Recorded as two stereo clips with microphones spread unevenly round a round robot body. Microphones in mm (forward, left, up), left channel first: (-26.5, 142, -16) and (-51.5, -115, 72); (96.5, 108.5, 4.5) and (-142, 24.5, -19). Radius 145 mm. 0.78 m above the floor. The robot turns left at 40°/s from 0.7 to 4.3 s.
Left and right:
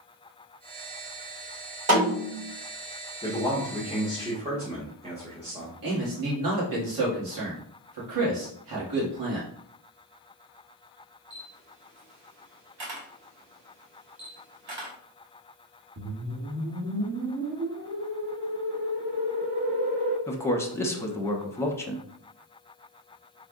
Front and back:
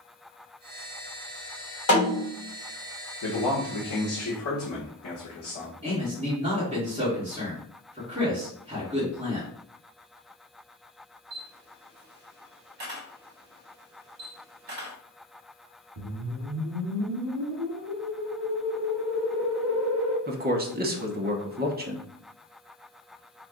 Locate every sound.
1.9 s a snare drum: 25° right, 2.5 m; by 2.3 s 40° right, 2.5 m
3.2 s a man speaking: 25° left, 1.1 m; by 5.7 s 20° right, 1.1 m
5.8 s a man speaking: 90° right, 1.7 m
11.3 s a camera shutter: 125° right, 1.5 m
16.0 s a whoosh: 135° right, 1.7 m
20.3 s a man speaking: 155° left, 1.0 m